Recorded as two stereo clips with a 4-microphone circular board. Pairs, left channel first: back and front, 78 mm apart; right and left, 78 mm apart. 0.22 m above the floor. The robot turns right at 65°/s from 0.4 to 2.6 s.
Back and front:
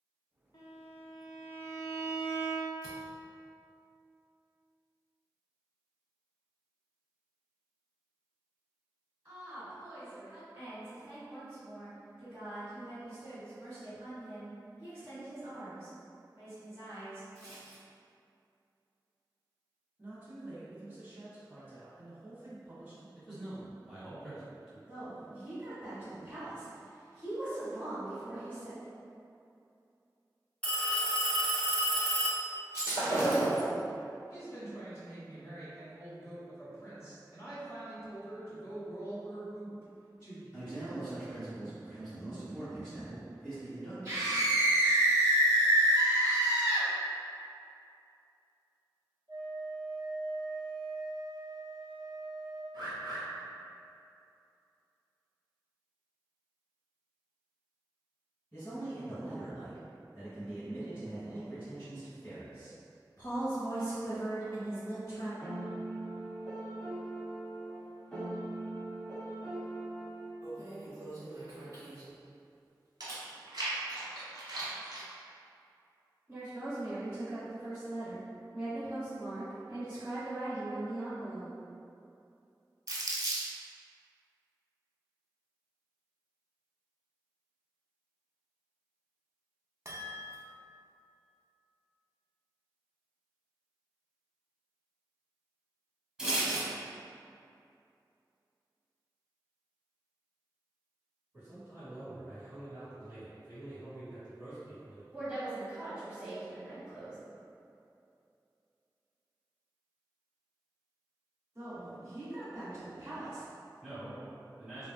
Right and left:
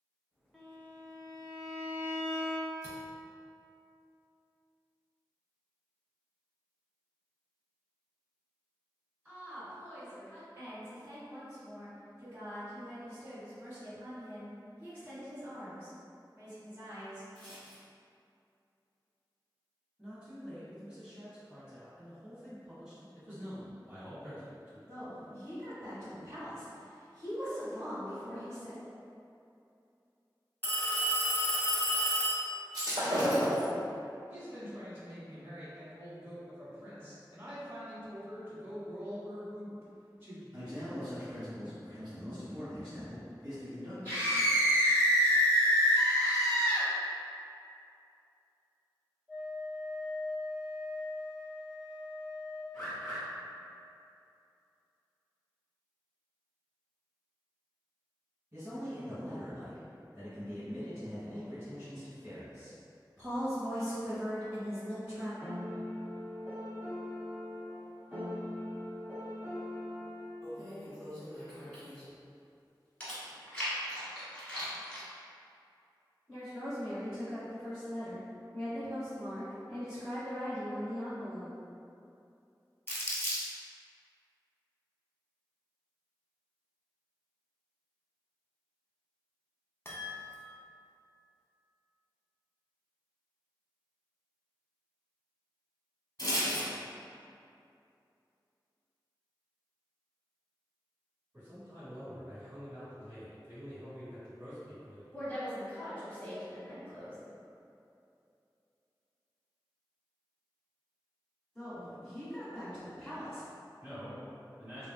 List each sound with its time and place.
0.5 s a violin: 175° right, 0.6 m; by 2.7 s 45° right, 0.6 m
2.8 s a camera shutter: 55° left, 1.1 m
9.2 s a woman speaking: 30° left, 1.7 m
10.6 s a woman speaking: 55° left, 1.8 m
17.4 s a rattle: straight ahead, 1.9 m
20.0 s a woman speaking: 25° left, 1.0 m
23.1 s a man speaking: 80° left, 1.1 m
24.9 s a woman speaking: 60° left, 1.6 m
30.6 s a phone ringing: 130° right, 0.6 m
32.8 s breaking glass: 125° left, 1.0 m
34.3 s a woman speaking: 140° left, 1.5 m
40.5 s a man speaking: 95° left, 1.8 m
44.0 s a scream: 45° left, 1.9 m
49.3 s a flute: 15° left, 0.6 m
52.7 s a bird: 10° right, 1.0 m
58.5 s a man speaking: 135° left, 1.2 m
63.2 s a woman speaking: 145° left, 1.1 m
65.4 s a piano: 105° left, 0.8 m
70.4 s keys jangling: 10° right, 1.2 m
73.0 s chewing: 10° right, 1.4 m
76.3 s a woman speaking: 5° right, 1.2 m
82.9 s crumpling: 30° right, 0.7 m
89.8 s a chime: 35° right, 0.5 m
96.2 s a rattle: 80° right, 0.9 m
101.3 s a man speaking: 50° left, 1.9 m
105.1 s a woman speaking: 55° right, 1.1 m
111.5 s a woman speaking: straight ahead, 1.4 m
113.8 s a man speaking: 80° left, 1.5 m